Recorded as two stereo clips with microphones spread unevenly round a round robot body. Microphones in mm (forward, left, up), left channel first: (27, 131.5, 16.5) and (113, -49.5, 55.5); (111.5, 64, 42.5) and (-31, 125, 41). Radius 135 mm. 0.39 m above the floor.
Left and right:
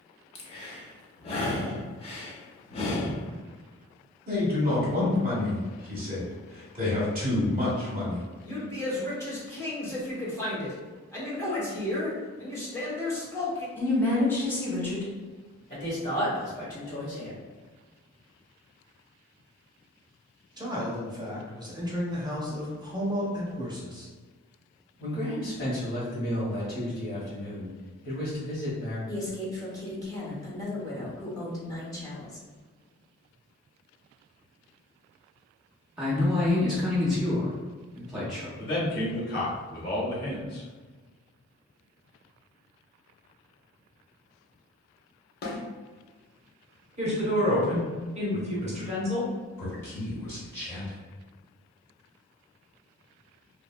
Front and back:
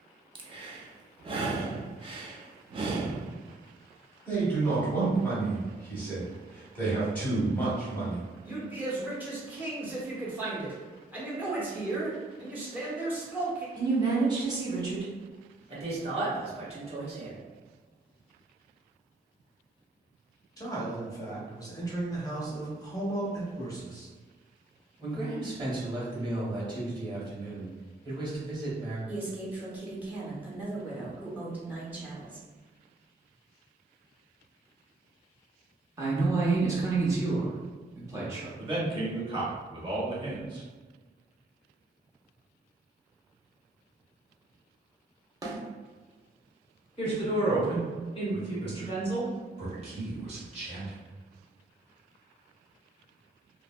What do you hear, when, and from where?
0.3 s breathing: 125° left, 0.7 m
4.3 s a man speaking: 90° right, 0.9 m
8.4 s a man speaking: 95° left, 1.0 m
13.8 s a woman speaking: 155° left, 1.0 m
15.7 s a man speaking: 120° left, 1.7 m
20.6 s a man speaking: 5° left, 0.8 m
25.0 s a man speaking: 100° left, 1.8 m
29.1 s a woman speaking: 85° left, 0.9 m
36.0 s a man speaking: 175° left, 0.8 m
38.6 s a man speaking: 100° left, 1.4 m
45.4 s a snare drum: 90° left, 0.9 m
47.0 s a woman speaking: 15° right, 1.2 m
49.6 s a man speaking: 175° left, 1.4 m